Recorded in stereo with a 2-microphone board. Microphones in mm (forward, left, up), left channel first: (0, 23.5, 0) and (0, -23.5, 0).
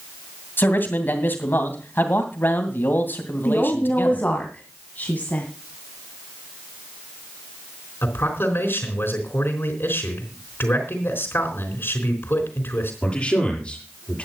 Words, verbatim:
Sir Richmond and Miss Grammont had walked round the old circumvallation together. The old Noah's Ark, she said. A proclamation was accordingly issued, directing that Scotland should be put into a... Twenty shillings,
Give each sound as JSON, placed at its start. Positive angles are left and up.
{"t": 0.6, "sound": "a man speaking", "side_deg": 45, "distance_m": 2.5}
{"t": 3.5, "sound": "a woman speaking", "side_deg": 40, "distance_m": 1.8}
{"t": 8.0, "sound": "a man speaking", "side_deg": 55, "distance_m": 3.5}
{"t": 13.0, "sound": "a man speaking", "side_deg": 25, "distance_m": 7.0}